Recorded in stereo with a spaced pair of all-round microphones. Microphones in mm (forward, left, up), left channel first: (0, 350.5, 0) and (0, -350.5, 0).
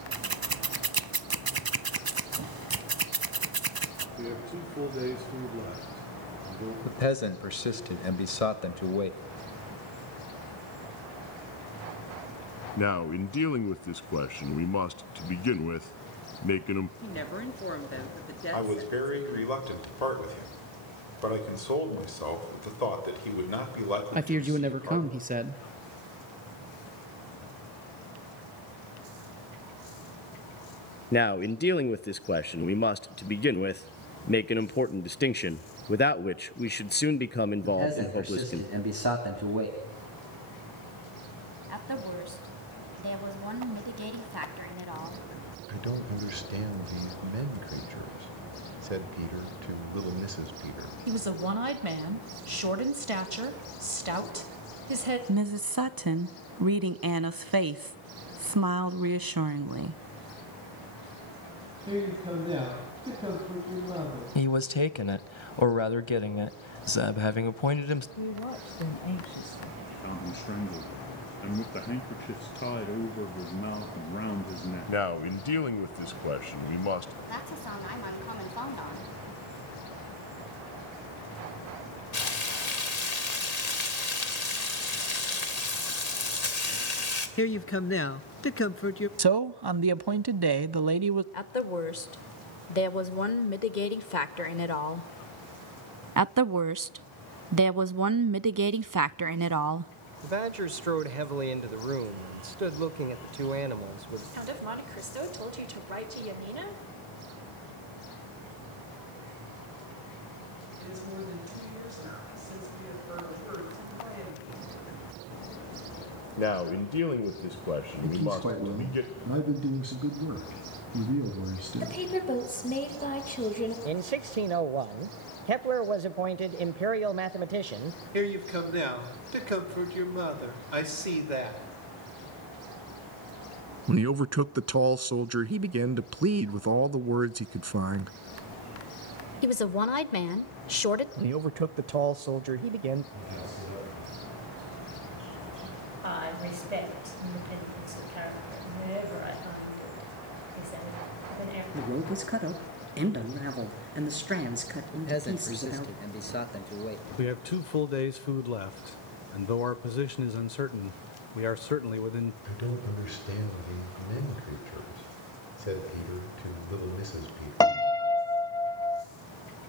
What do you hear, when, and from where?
0.1 s scissors: 35° right (ahead or behind), 0.6 m
4.2 s a man speaking: 15° right (ahead or behind), 4.5 m
6.8 s a man speaking: 55° left (ahead or behind), 1.5 m
12.8 s a man speaking: 30° left (ahead or behind), 0.5 m
17.0 s a woman speaking: 15° left (ahead or behind), 3 m
18.5 s a man speaking: 60° left (ahead or behind), 4.5 m
24.1 s a man speaking: 10° right (ahead or behind), 1.1 m
31.1 s a man speaking: 15° left (ahead or behind), 0.7 m
37.6 s a man speaking: 35° right (ahead or behind), 4 m
41.7 s a woman speaking: 30° right (ahead or behind), 3 m
45.7 s a man speaking: 65° right (ahead or behind), 1.9 m
51.1 s a woman speaking: 50° right (ahead or behind), 3 m
55.3 s a woman speaking: 30° right (ahead or behind), 1.1 m
61.9 s a man speaking: 5° right (ahead or behind), 7 m
64.3 s a man speaking: 40° left (ahead or behind), 1.1 m
68.2 s a woman speaking: 50° left (ahead or behind), 1.8 m
69.9 s a man speaking: 15° left (ahead or behind), 1.6 m
74.9 s a man speaking: 45° left (ahead or behind), 1.1 m
77.3 s a woman speaking: 30° left (ahead or behind), 3.5 m
82.1 s frying: 65° left (ahead or behind), 2 m
87.4 s a man speaking: 20° left (ahead or behind), 1.0 m
89.2 s a man speaking: 35° right (ahead or behind), 0.6 m
91.3 s a woman speaking: 85° left, 1.9 m
96.2 s a woman speaking: 30° right (ahead or behind), 0.5 m
100.2 s a man speaking: 75° right (ahead or behind), 1.4 m
104.3 s a woman speaking: 85° right, 3 m
110.8 s a woman speaking: 50° right (ahead or behind), 8 m
116.4 s a man speaking: 65° left (ahead or behind), 1.6 m
118.0 s a man speaking: 25° right (ahead or behind), 2.5 m
121.8 s a woman speaking: 10° left (ahead or behind), 6 m
123.8 s a man speaking: 60° right (ahead or behind), 0.8 m
128.1 s a man speaking: 85° right, 4 m
133.9 s a man speaking: 25° right (ahead or behind), 0.6 m
139.4 s a woman speaking: 75° left (ahead or behind), 1.3 m
141.2 s a man speaking: 60° right (ahead or behind), 0.8 m
143.1 s a man speaking: 25° right (ahead or behind), 10 m
146.0 s a woman speaking: 65° right (ahead or behind), 7.5 m
151.7 s a man speaking: 15° right (ahead or behind), 3.5 m
154.9 s a man speaking: 15° left (ahead or behind), 1.7 m
157.2 s a man speaking: 75° left (ahead or behind), 1.0 m
162.4 s a man speaking: 60° left (ahead or behind), 4.5 m
167.6 s a piano: 5° left (ahead or behind), 0.5 m